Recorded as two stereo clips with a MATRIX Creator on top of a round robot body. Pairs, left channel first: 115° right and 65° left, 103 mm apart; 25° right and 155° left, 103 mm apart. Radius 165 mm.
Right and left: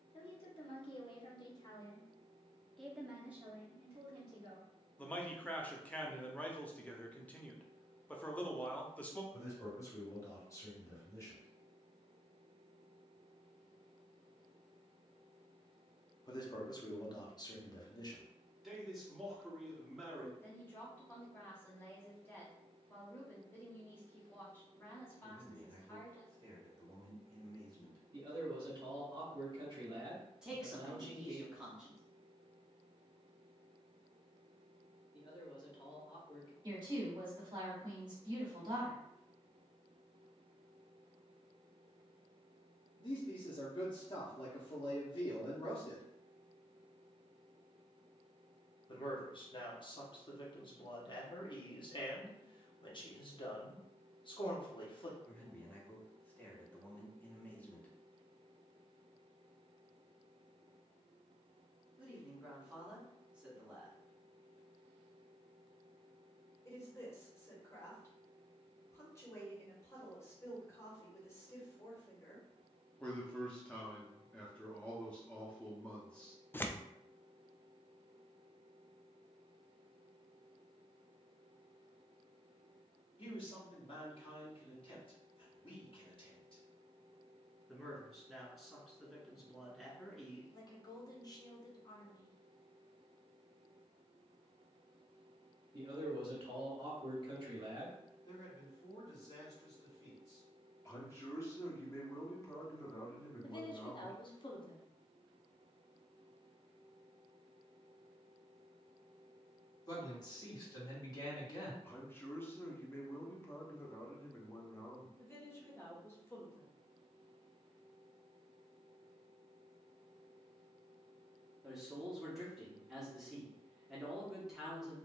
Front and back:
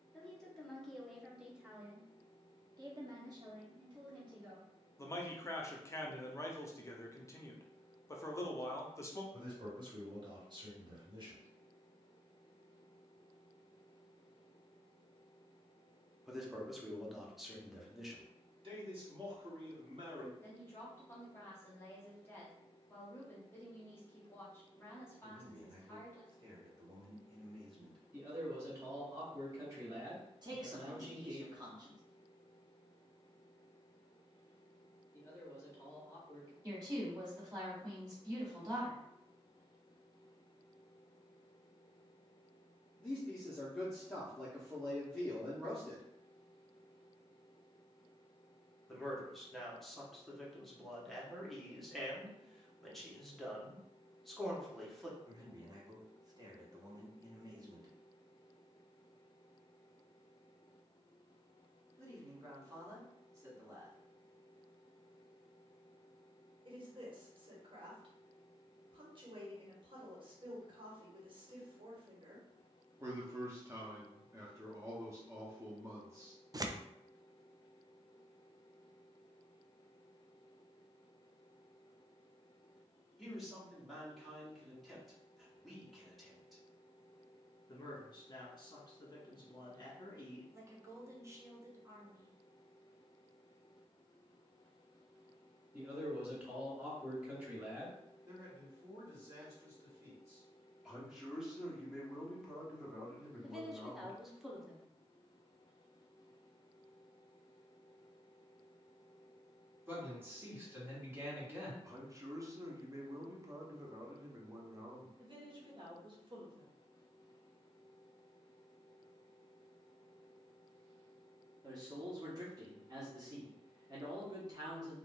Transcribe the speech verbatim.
So he took the monkey away from the Italian, gave the man a shilling, and told him to go. The mighty crash of cannon and rifles together continued, but for a little while the smoke... For this purpose we will adopt a certain definition. For this purpose we will adopt a certain definition. Day this mockery of marriage. Then he dropped upon the grass and lay as if dead, while Reuben, bidding Eunice keep watch, ran as fast as his heart stared at the woman in amazement. The other was a tall, awkward country lad. Take some and she gave your conscience. The other was a tall, awkward... Here, too, was the Flower Queen's beautiful daughter. These pieces are good stuff, like a fillet of veal and roasted. The murderess now sucks the victim's blood at her ease, and, when she has done, scornfully flicked... Henry and I both stared at the woman in amazement. Good evening, grandfather, said the lad. It is this, said Kraft, punctuating in a puddle of spilled coffee with a stiff forefinger. For the first time, after all those awful months. Here is something mankind can attempt, and we can attempt. The murderess now sucks the victim's blood at her ease. Like a golden-shielded army. The other was a tall, awkward country lad. There had been four disastrous defeats. I'm sure, sir, you may well be proud to come out of him. The village without was full of them. Violence ceased and then began again. I'm sure, sir, you may well be proud to have outed him in one round. The village without was full of them. Their souls were drifting as the sea, and all good towns and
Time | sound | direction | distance
0.1 | a woman speaking | 105° right | 1.6 m
5.0 | a man speaking | 50° right | 0.8 m
9.3 | a man speaking | 170° right | 1.8 m
16.3 | a man speaking | 115° right | 1.1 m
18.6 | a man speaking | 155° left | 2.0 m
20.4 | a woman speaking | 65° right | 1.5 m
25.2 | a man speaking | 125° left | 1.7 m
28.1 | a man speaking | 100° left | 1.8 m
30.4 | a man speaking | 150° left | 1.0 m
35.1 | a man speaking | 80° right | 1.5 m
36.6 | a woman speaking | 105° left | 1.9 m
43.0 | a man speaking | 105° right | 1.0 m
48.9 | a man speaking | 110° right | 1.3 m
55.2 | a man speaking | straight behind | 1.3 m
62.0 | a man speaking | 140° left | 1.6 m
66.7 | a woman speaking | 175° right | 1.6 m
73.0 | a man speaking | straight behind | 1.0 m
76.5 | tearing paper | 170° right | 0.5 m
83.2 | a man speaking | 110° right | 1.9 m
87.7 | a man speaking | 35° right | 1.5 m
90.5 | a woman speaking | 150° right | 1.1 m
95.7 | a man speaking | 90° left | 1.9 m
98.2 | a man speaking | 150° right | 1.8 m
100.8 | a man speaking | 125° right | 1.5 m
103.4 | a woman speaking | 115° right | 1.0 m
109.9 | a man speaking | 140° right | 1.8 m
111.8 | a man speaking | 165° right | 1.0 m
115.2 | a woman speaking | 175° right | 1.3 m
121.6 | a man speaking | 155° left | 1.3 m